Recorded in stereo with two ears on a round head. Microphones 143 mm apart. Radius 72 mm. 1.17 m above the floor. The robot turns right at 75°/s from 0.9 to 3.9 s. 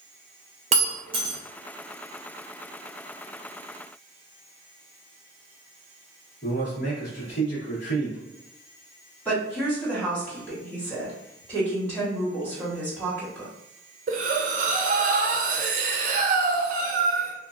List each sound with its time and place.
0.7 s breaking glass: 40° right (ahead or behind), 0.7 m; by 1.4 s 15° right (ahead or behind), 0.7 m
6.4 s a man speaking: 70° left (ahead or behind), 1.7 m
9.2 s a woman speaking: 10° left (ahead or behind), 1.6 m
14.1 s breathing: 50° right (ahead or behind), 0.6 m